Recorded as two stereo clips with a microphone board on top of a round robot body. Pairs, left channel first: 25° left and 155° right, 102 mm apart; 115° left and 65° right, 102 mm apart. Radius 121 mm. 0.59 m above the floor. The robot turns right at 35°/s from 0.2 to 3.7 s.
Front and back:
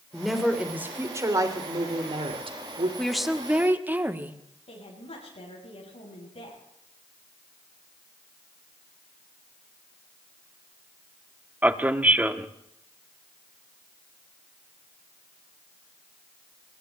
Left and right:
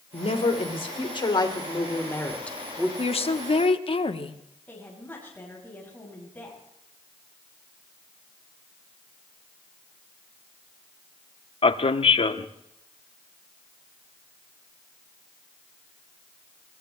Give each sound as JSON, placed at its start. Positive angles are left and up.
{"t": 0.1, "sound": "a woman speaking", "azimuth_deg": 110, "distance_m": 2.5}
{"t": 3.0, "sound": "a woman speaking", "azimuth_deg": 105, "distance_m": 1.4}
{"t": 4.7, "sound": "a woman speaking", "azimuth_deg": 40, "distance_m": 6.5}
{"t": 11.6, "sound": "a man speaking", "azimuth_deg": 130, "distance_m": 1.1}